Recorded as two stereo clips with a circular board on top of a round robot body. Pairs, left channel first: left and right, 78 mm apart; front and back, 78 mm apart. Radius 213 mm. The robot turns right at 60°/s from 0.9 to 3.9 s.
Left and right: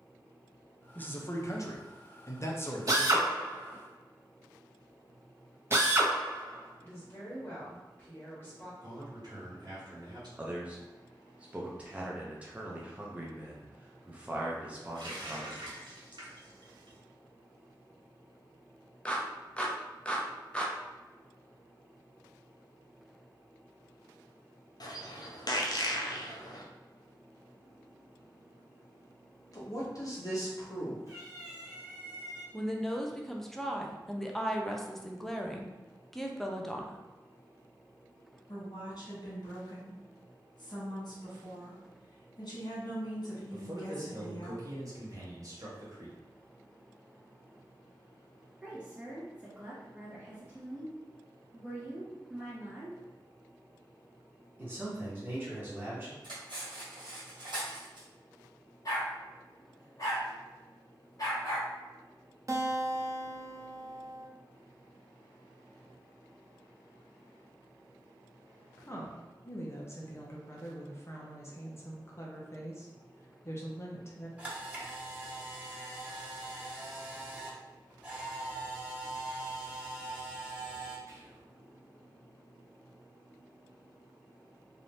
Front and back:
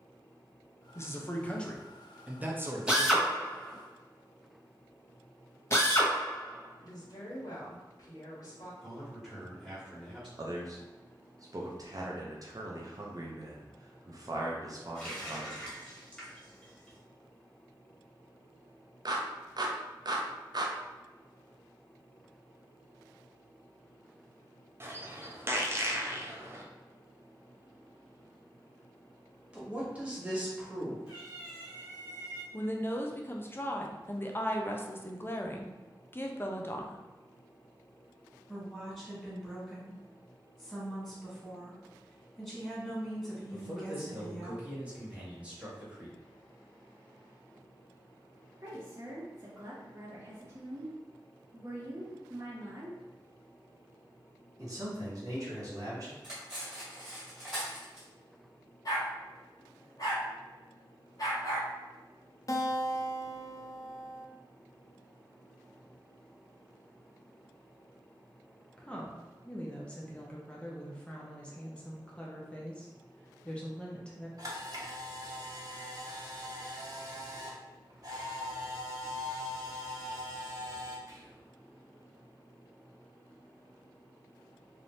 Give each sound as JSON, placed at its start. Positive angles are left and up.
{"t": 0.9, "sound": "a man speaking", "azimuth_deg": 30, "distance_m": 0.9}
{"t": 2.9, "sound": "a drill", "azimuth_deg": -105, "distance_m": 1.6}
{"t": 6.8, "sound": "a woman speaking", "azimuth_deg": 25, "distance_m": 1.5}
{"t": 8.8, "sound": "a man speaking", "azimuth_deg": -95, "distance_m": 1.8}
{"t": 10.4, "sound": "a man speaking", "azimuth_deg": -160, "distance_m": 0.7}
{"t": 14.9, "sound": "a running tap", "azimuth_deg": -80, "distance_m": 1.4}
{"t": 19.1, "sound": "a clap", "azimuth_deg": 165, "distance_m": 0.7}
{"t": 24.8, "sound": "a bird", "azimuth_deg": 120, "distance_m": 0.6}
{"t": 29.5, "sound": "a woman speaking", "azimuth_deg": 110, "distance_m": 1.5}
{"t": 31.1, "sound": "a cat meowing", "azimuth_deg": -40, "distance_m": 1.1}
{"t": 32.5, "sound": "a woman speaking", "azimuth_deg": 5, "distance_m": 0.7}
{"t": 38.5, "sound": "a woman speaking", "azimuth_deg": 95, "distance_m": 1.8}
{"t": 43.5, "sound": "a man speaking", "azimuth_deg": -110, "distance_m": 1.7}
{"t": 48.6, "sound": "a woman speaking", "azimuth_deg": -150, "distance_m": 1.4}
{"t": 54.6, "sound": "a man speaking", "azimuth_deg": -150, "distance_m": 2.0}
{"t": 56.2, "sound": "cutlery clinking", "azimuth_deg": -95, "distance_m": 1.8}
{"t": 58.9, "sound": "a dog barking", "azimuth_deg": 45, "distance_m": 1.0}
{"t": 62.5, "sound": "a guitar", "azimuth_deg": -45, "distance_m": 0.6}
{"t": 68.8, "sound": "a woman speaking", "azimuth_deg": 65, "distance_m": 0.9}
{"t": 74.4, "sound": "a camera shutter", "azimuth_deg": -155, "distance_m": 1.9}
{"t": 81.1, "sound": "whispering", "azimuth_deg": -135, "distance_m": 1.4}